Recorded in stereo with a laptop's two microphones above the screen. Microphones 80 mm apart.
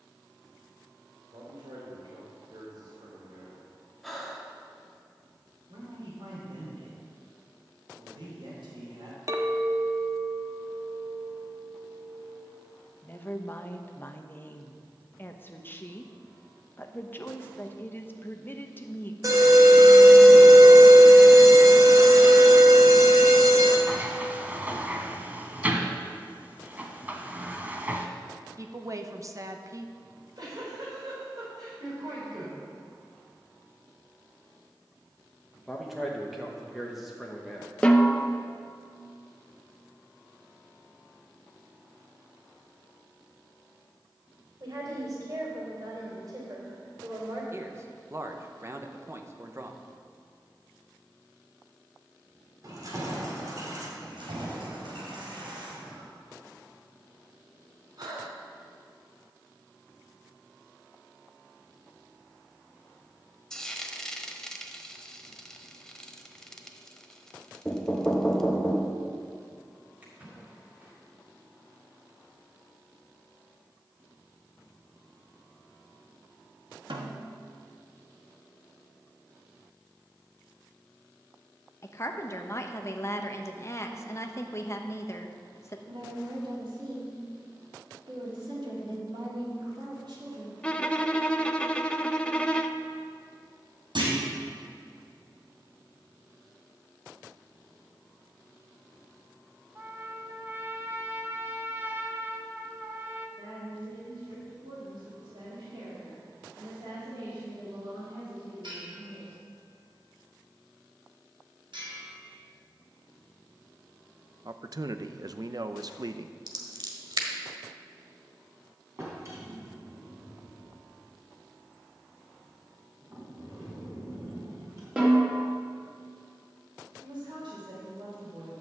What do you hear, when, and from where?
1.3 s a man speaking: 80° right, 3 m; by 3.6 s 50° right (ahead or behind), 2.5 m
4.0 s breathing: centre (ahead or behind), 1.1 m
5.7 s a man speaking: 80° right, 3.5 m
9.3 s a clink: 45° right (ahead or behind), 0.8 m
13.0 s a woman speaking: 30° left (ahead or behind), 1.0 m
19.2 s an alarm: 45° right (ahead or behind), 1.3 m
23.9 s a sliding door: 20° right (ahead or behind), 1.3 m
28.6 s a woman speaking: 40° right (ahead or behind), 0.8 m
30.0 s a giggle: 55° right (ahead or behind), 4.5 m
35.7 s a man speaking: 5° right (ahead or behind), 1.1 m
37.8 s a snare drum: 10° left (ahead or behind), 0.6 m
44.6 s a woman speaking: 55° right (ahead or behind), 3 m
47.5 s a man speaking: 30° right (ahead or behind), 1.1 m
52.6 s keys jangling: 50° right (ahead or behind), 2 m
54.0 s keys jangling: 85° right, 4.5 m
58.0 s breathing: 55° right (ahead or behind), 2.5 m
63.5 s frying: 10° left (ahead or behind), 1.2 m
67.7 s knocking: 5° left (ahead or behind), 0.8 m
70.0 s a splash: 25° right (ahead or behind), 2 m
76.9 s a snare drum: 85° right, 1.1 m
81.8 s a woman speaking: 35° left (ahead or behind), 1.0 m
85.9 s a woman speaking: 75° right (ahead or behind), 3 m
90.6 s a violin: 15° left (ahead or behind), 0.7 m
94.0 s a clunk: 85° right, 3.5 m
99.8 s a trumpet: 25° right (ahead or behind), 1.4 m
103.4 s a woman speaking: 65° right (ahead or behind), 3 m
108.6 s a bell: 80° right, 4.5 m
114.5 s a man speaking: 50° right (ahead or behind), 0.6 m
116.5 s scissors: 60° right (ahead or behind), 1.6 m
119.0 s a drawer: 35° right (ahead or behind), 4 m
125.0 s a snare drum: 15° right (ahead or behind), 2.5 m
127.0 s a woman speaking: 75° right (ahead or behind), 4 m